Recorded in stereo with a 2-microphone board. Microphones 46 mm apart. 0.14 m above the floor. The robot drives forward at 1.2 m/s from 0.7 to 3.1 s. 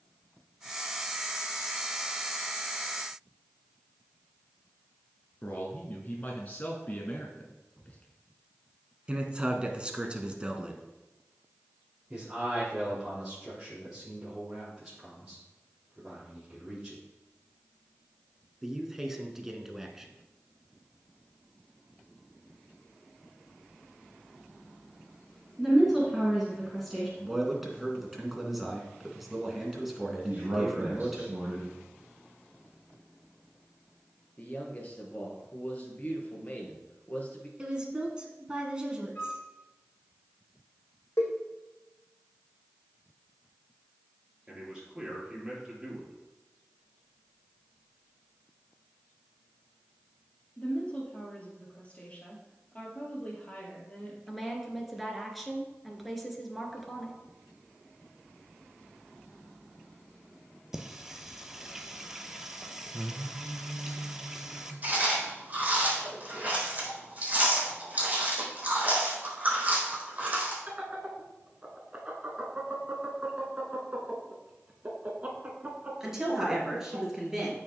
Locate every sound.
5.4 s a man speaking: 35° left (ahead or behind), 1.3 m
7.8 s whispering: 25° left (ahead or behind), 1.5 m
9.1 s a man speaking: 20° right (ahead or behind), 1.2 m
12.1 s a man speaking: 10° right (ahead or behind), 4.5 m
18.6 s a man speaking: 10° right (ahead or behind), 1.2 m
25.6 s a woman speaking: 5° right (ahead or behind), 1.9 m
27.2 s a man speaking: 5° right (ahead or behind), 1.9 m
30.2 s a man speaking: 40° right (ahead or behind), 3.5 m
34.4 s a man speaking: 30° left (ahead or behind), 2 m
37.6 s a woman speaking: 20° right (ahead or behind), 1.5 m
39.1 s a flute: 45° left (ahead or behind), 1.8 m
41.2 s a cowbell: 70° left (ahead or behind), 1.5 m
44.5 s a man speaking: 20° right (ahead or behind), 3.5 m
50.6 s a woman speaking: 25° left (ahead or behind), 3 m
54.3 s a woman speaking: centre (ahead or behind), 1.7 m
60.7 s singing: 10° right (ahead or behind), 0.9 m
64.8 s chewing: 30° right (ahead or behind), 4.5 m
70.7 s laughter: 30° right (ahead or behind), 1.4 m
76.0 s a woman speaking: 10° right (ahead or behind), 2.5 m